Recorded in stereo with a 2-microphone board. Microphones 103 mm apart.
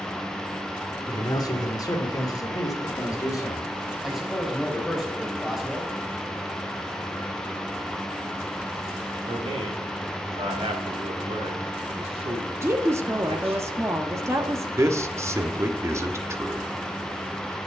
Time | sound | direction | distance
1.1 | a man speaking | 40° left (ahead or behind) | 1.9 m
4.0 | a man speaking | centre (ahead or behind) | 3.5 m
9.3 | a man speaking | 75° right (ahead or behind) | 4 m
12.6 | a woman speaking | 25° right (ahead or behind) | 1.2 m
14.8 | a man speaking | 30° right (ahead or behind) | 1.2 m